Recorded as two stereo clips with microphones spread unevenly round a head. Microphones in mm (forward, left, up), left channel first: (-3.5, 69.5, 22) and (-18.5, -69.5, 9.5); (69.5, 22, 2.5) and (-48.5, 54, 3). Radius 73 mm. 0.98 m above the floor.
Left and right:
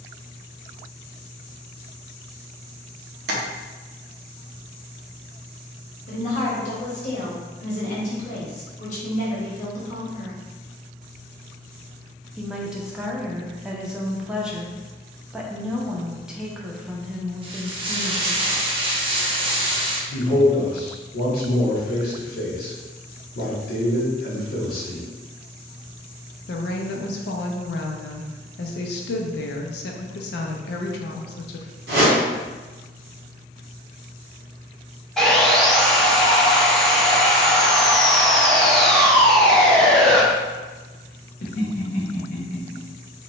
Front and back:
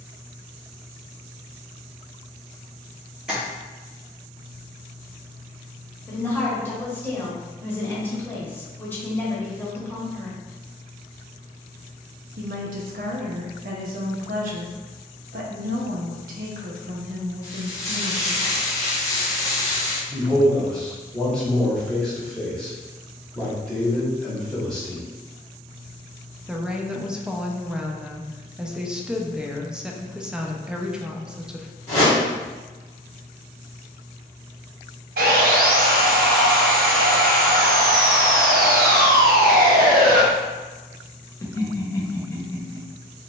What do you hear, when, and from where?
3.3 s tapping: 110° right, 0.6 m
6.1 s a woman speaking: 55° left, 1.1 m
12.4 s a woman speaking: straight behind, 0.6 m
17.4 s frying: 75° right, 0.6 m
20.1 s a man speaking: 70° left, 1.0 m
26.5 s a woman speaking: 80° left, 0.5 m
31.9 s a whoosh: 90° right, 1.4 m
35.2 s sawing: 170° left, 0.5 m
41.4 s laughter: 50° left, 0.9 m